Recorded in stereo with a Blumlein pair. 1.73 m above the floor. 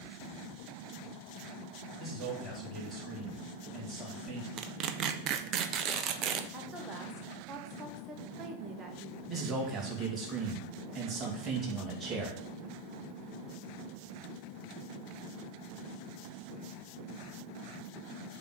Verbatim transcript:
Missus Oldcastle gave a scream and son fainted. At the last, Fox Fox said plainly that he... Missus Oldcastle gave a scream and sunk fainting on a chair.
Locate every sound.
2.0 s a man speaking: 5° left, 4 m
4.6 s tearing paper: 30° right, 0.7 m
6.5 s a woman speaking: 20° right, 1.8 m
9.3 s a man speaking: 20° right, 2.5 m